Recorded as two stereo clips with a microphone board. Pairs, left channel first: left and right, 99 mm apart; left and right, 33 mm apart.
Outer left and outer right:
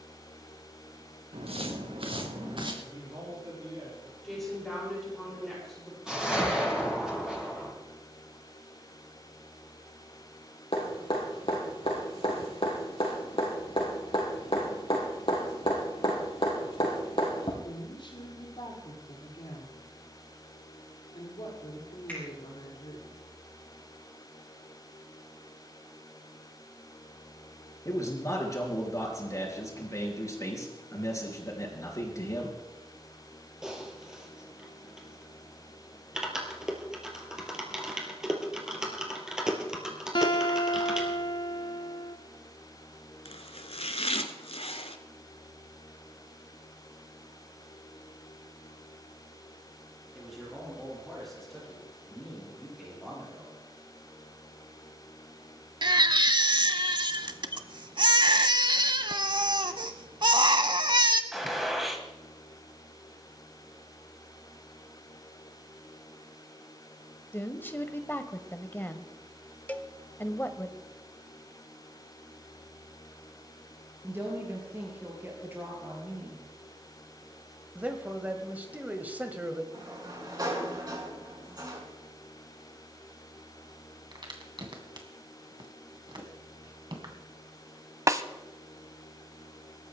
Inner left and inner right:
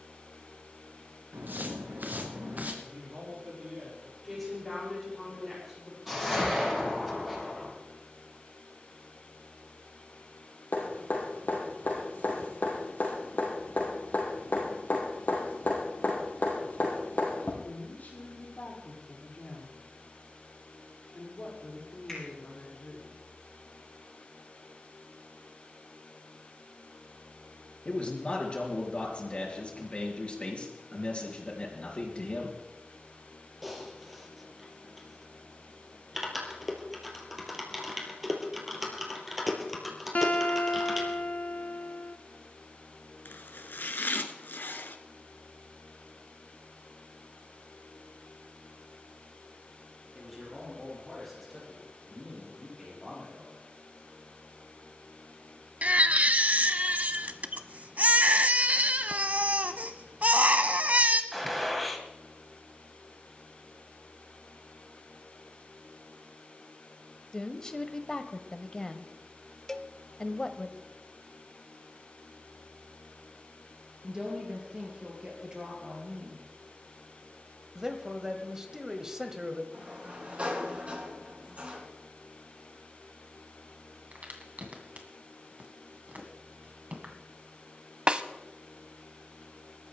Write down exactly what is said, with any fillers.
Jason bound it upon the necks of the faculty again. And what were the theories on that jury? It was not a jumble of dots and dashes conveying through space a message that meant nothing to him. Soon she would be back with them again. And what would... Don't even think you'll get the drop on me. Therefore, that mysterious center of it...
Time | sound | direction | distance
1.3 | footsteps | 75° right (ahead or behind) | 3 m
2.8 | a man speaking | 35° right (ahead or behind) | 6.5 m
4.2 | a woman speaking | centre (ahead or behind) | 8.5 m
6.1 | a whoosh | 5° right (ahead or behind) | 7 m
10.7 | dripping | 60° left (ahead or behind) | 4 m
17.6 | a woman speaking | 55° left (ahead or behind) | 8 m
22.1 | a finger snap | 15° left (ahead or behind) | 6 m
27.9 | a man speaking | 35° left (ahead or behind) | 4.5 m
33.6 | typing on a keyboard | 5° right (ahead or behind) | 3 m
40.1 | a guitar | 50° left (ahead or behind) | 1.2 m
43.2 | chopping | 75° left (ahead or behind) | 1.0 m
50.1 | a man speaking | centre (ahead or behind) | 7 m
55.8 | a baby crying | 50° right (ahead or behind) | 0.7 m
61.3 | a gunshot | centre (ahead or behind) | 2.0 m
67.3 | a woman speaking | 20° left (ahead or behind) | 1.0 m
69.7 | a cowbell | 15° left (ahead or behind) | 0.7 m
74.0 | a woman speaking | 20° right (ahead or behind) | 4.5 m
77.8 | a man speaking | 15° right (ahead or behind) | 1.4 m
79.7 | a sliding door | 40° right (ahead or behind) | 3.5 m
84.1 | a crack | 50° right (ahead or behind) | 2.5 m
88.1 | a snare drum | 35° right (ahead or behind) | 0.8 m